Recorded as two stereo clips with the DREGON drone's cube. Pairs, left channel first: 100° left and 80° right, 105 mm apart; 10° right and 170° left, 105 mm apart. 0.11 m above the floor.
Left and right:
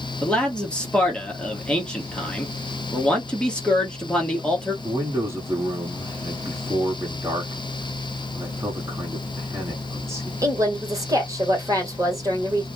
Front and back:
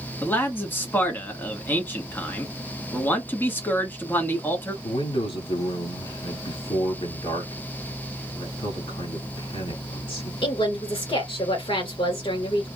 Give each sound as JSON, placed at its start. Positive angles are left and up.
{"t": 0.2, "sound": "a man speaking", "azimuth_deg": 35, "distance_m": 1.2}
{"t": 4.8, "sound": "a man speaking", "azimuth_deg": -20, "distance_m": 2.0}
{"t": 10.4, "sound": "a woman speaking", "azimuth_deg": -25, "distance_m": 1.9}